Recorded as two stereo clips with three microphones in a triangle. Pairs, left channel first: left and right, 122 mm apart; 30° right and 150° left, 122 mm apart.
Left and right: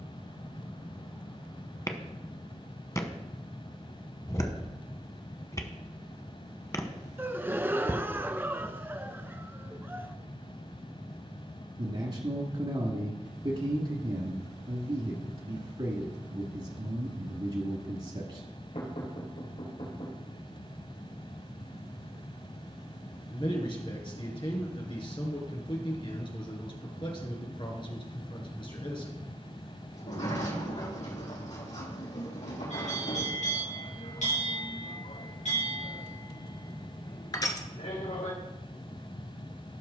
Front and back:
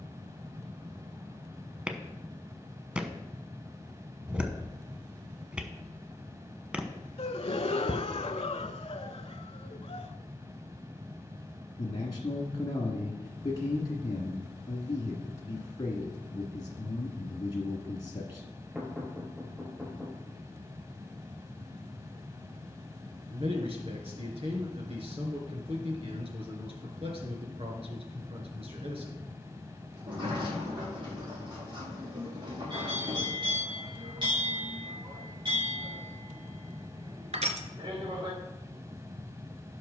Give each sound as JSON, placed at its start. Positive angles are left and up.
{"t": 1.9, "sound": "a clap", "azimuth_deg": 80, "distance_m": 1.0}
{"t": 7.2, "sound": "a gasp", "azimuth_deg": -20, "distance_m": 0.6}
{"t": 11.8, "sound": "a man speaking", "azimuth_deg": -65, "distance_m": 1.5}
{"t": 18.8, "sound": "knocking", "azimuth_deg": 70, "distance_m": 3.5}
{"t": 23.3, "sound": "a man speaking", "azimuth_deg": 125, "distance_m": 2.5}
{"t": 29.9, "sound": "a sliding door", "azimuth_deg": 105, "distance_m": 4.5}
{"t": 32.7, "sound": "a bell", "azimuth_deg": 100, "distance_m": 3.5}
{"t": 37.3, "sound": "crushing", "azimuth_deg": 145, "distance_m": 0.9}